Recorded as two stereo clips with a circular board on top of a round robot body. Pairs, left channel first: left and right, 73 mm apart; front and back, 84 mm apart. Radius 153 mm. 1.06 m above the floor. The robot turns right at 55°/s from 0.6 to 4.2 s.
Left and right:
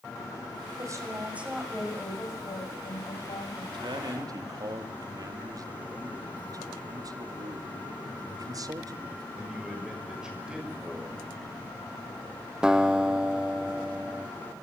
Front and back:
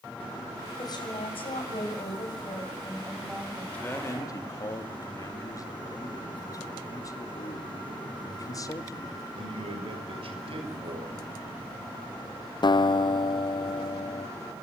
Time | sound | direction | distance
0.8 | a woman speaking | 50° right | 7.5 m
3.7 | a man speaking | 75° right | 2.5 m
9.3 | a man speaking | 170° right | 6 m
12.6 | a guitar | 10° right | 0.5 m